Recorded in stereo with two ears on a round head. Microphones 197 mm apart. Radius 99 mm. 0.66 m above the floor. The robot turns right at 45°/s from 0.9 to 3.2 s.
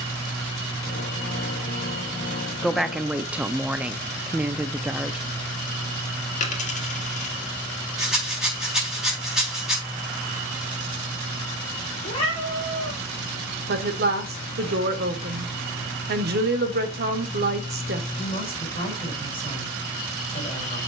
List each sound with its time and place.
2.6 s a woman speaking: centre (ahead or behind), 0.6 m; by 5.2 s 5° right (ahead or behind), 0.6 m
6.4 s a dropped coin: 35° left (ahead or behind), 2 m
8.0 s a rattle: 5° right (ahead or behind), 4 m
12.0 s a cat meowing: 30° left (ahead or behind), 3.5 m
13.7 s a woman speaking: 45° right (ahead or behind), 1.5 m
18.2 s a woman speaking: 30° left (ahead or behind), 7 m